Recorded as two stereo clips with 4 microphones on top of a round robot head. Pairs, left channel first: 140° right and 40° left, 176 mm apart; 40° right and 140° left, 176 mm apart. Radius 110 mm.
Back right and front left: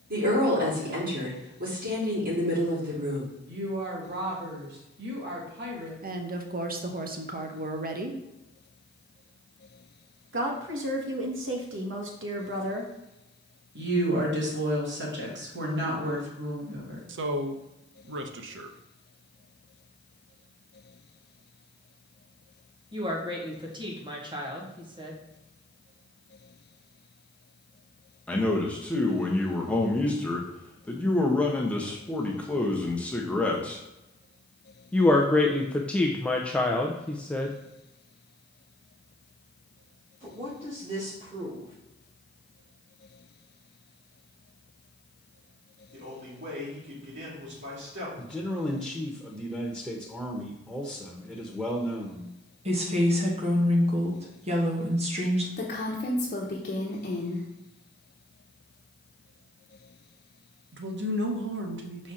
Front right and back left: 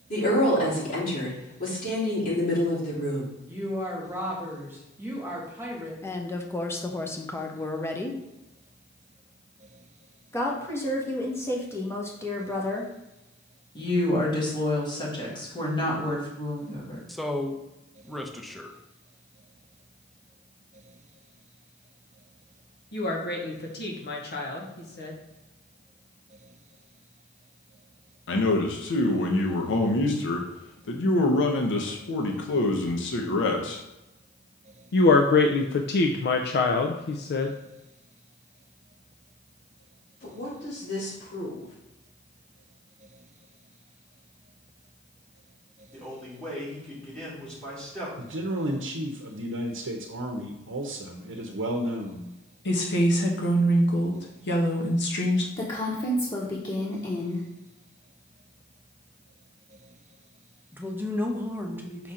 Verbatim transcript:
The Earl, as he entered, was standing in the middle of the room. You are robbers. You are pirates. And, of course, the horse and cart were ready. God preserve you in safety, most dear brother. You are disloyal subjects who are not worth ruling over. So, rest assured. You are greatly fatigued, my child, he said. I noticed, too, when you were home Easter, that you were running to sporty clothes and cigarettes. You are greatly fatigued, my child, he said. But what does this prove? The only way he could get in was by stealth. The General-in-Chief of the United States Army, also, it is well known. His face had grown wrinkled, yellow, and strange. The conference will begin in... It will do no harm to be paid.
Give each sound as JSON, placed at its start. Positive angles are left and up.
{"t": 0.1, "sound": "a woman speaking", "azimuth_deg": 0, "distance_m": 3.5}
{"t": 3.5, "sound": "a woman speaking", "azimuth_deg": 65, "distance_m": 2.0}
{"t": 6.0, "sound": "a woman speaking", "azimuth_deg": 35, "distance_m": 0.9}
{"t": 10.3, "sound": "a woman speaking", "azimuth_deg": 35, "distance_m": 1.4}
{"t": 13.8, "sound": "a woman speaking", "azimuth_deg": 25, "distance_m": 2.0}
{"t": 17.1, "sound": "a man speaking", "azimuth_deg": 50, "distance_m": 0.7}
{"t": 22.9, "sound": "a woman speaking", "azimuth_deg": -25, "distance_m": 1.5}
{"t": 28.3, "sound": "a man speaking", "azimuth_deg": -55, "distance_m": 0.9}
{"t": 34.9, "sound": "a woman speaking", "azimuth_deg": -55, "distance_m": 0.5}
{"t": 40.2, "sound": "a woman speaking", "azimuth_deg": -20, "distance_m": 3.0}
{"t": 45.9, "sound": "a man speaking", "azimuth_deg": 45, "distance_m": 2.5}
{"t": 48.2, "sound": "a man speaking", "azimuth_deg": 125, "distance_m": 0.7}
{"t": 52.6, "sound": "a woman speaking", "azimuth_deg": -15, "distance_m": 1.2}
{"t": 55.6, "sound": "a woman speaking", "azimuth_deg": -100, "distance_m": 1.1}
{"t": 60.7, "sound": "a woman speaking", "azimuth_deg": 60, "distance_m": 0.9}